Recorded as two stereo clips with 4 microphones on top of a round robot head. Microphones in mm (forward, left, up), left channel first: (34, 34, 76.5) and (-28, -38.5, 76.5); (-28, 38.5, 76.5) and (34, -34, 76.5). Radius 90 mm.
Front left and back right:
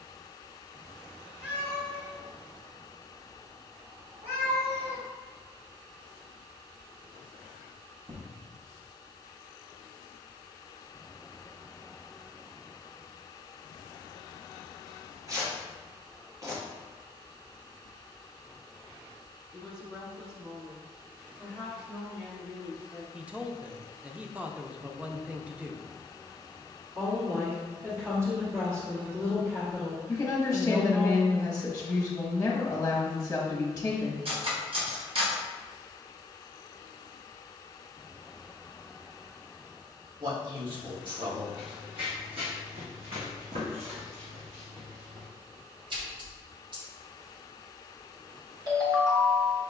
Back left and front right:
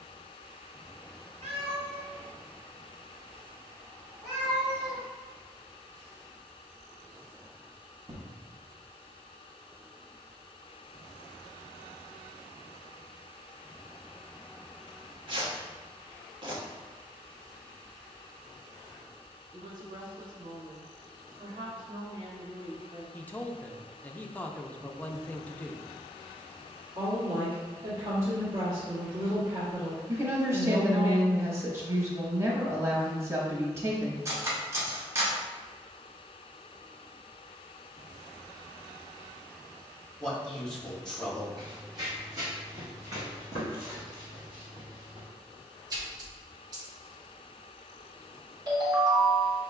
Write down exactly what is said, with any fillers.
It was a restless moment. Perhaps no man really said. He told them that he thought there was but one thing to do. All life had come to Nebraska with little capital. You can understand no that a man who has such views will never allow himself to be taken. What useful trouble.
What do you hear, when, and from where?
1.4 s a cat meowing: 55° right, 0.9 m; by 5.0 s 135° right, 3 m
8.1 s an explosion: 95° right, 0.8 m
14.9 s tearing paper: 80° right, 1.1 m
19.5 s a woman speaking: 50° right, 1.7 m
23.1 s a man speaking: 175° left, 0.5 m
26.9 s a woman speaking: 80° right, 1.6 m
30.1 s a woman speaking: 10° right, 1.1 m
34.2 s cutlery clinking: 110° right, 0.9 m
40.2 s a man speaking: 150° right, 1.7 m
41.6 s running footsteps: 95° right, 1.2 m; by 45.3 s 115° right, 3 m
45.9 s a splash: 95° right, 1.2 m
48.7 s a ringtone: 90° right, 1.7 m